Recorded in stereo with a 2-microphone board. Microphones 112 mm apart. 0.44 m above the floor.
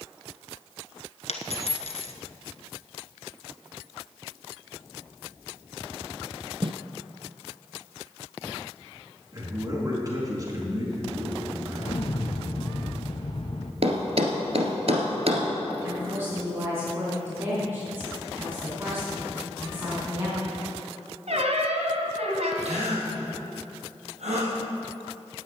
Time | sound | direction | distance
1.3 | a dropped coin | 75° left (ahead or behind) | 1.2 m
6.6 | footsteps | 50° right (ahead or behind) | 0.8 m
9.3 | a man speaking | 35° right (ahead or behind) | 4 m
11.8 | an explosion | 60° left (ahead or behind) | 0.9 m
13.8 | a thud | 60° right (ahead or behind) | 1.8 m
15.8 | a woman speaking | 25° right (ahead or behind) | 4.5 m
21.3 | a squeak | 75° right (ahead or behind) | 2 m
22.6 | a gasp | 80° right | 4 m